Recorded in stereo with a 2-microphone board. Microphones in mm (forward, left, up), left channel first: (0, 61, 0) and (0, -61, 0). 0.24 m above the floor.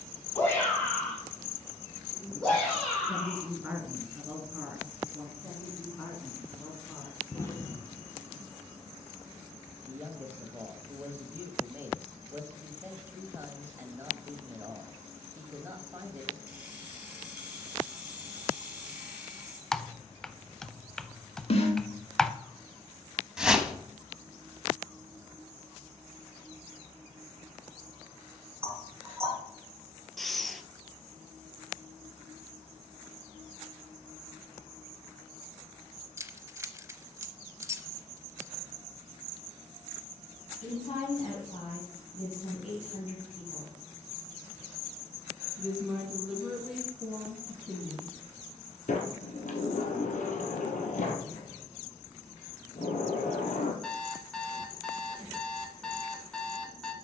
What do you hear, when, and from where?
0.3 s a shout: 20° left (ahead or behind), 2 m; by 3.5 s 5° left (ahead or behind), 4 m
3.1 s a woman speaking: 10° right (ahead or behind), 3 m
5.4 s a woman speaking: 20° left (ahead or behind), 3 m
7.3 s an explosion: 20° left (ahead or behind), 1.7 m
9.9 s a man speaking: 20° right (ahead or behind), 1.0 m
16.5 s keys jangling: 10° right (ahead or behind), 2.5 m
19.7 s typing on a keyboard: 5° left (ahead or behind), 0.5 m
21.5 s a snare drum: 55° left (ahead or behind), 1.4 m
23.4 s a whoosh: 5° right (ahead or behind), 1.0 m
28.6 s knocking: 20° right (ahead or behind), 2.5 m
30.2 s breathing: centre (ahead or behind), 0.8 m
36.2 s keys jangling: 25° right (ahead or behind), 0.6 m
40.6 s a woman speaking: 50° left (ahead or behind), 2.5 m
45.6 s a woman speaking: centre (ahead or behind), 2.5 m
48.9 s a sliding door: 85° left, 2.0 m
53.8 s an alarm clock: 5° left (ahead or behind), 1.5 m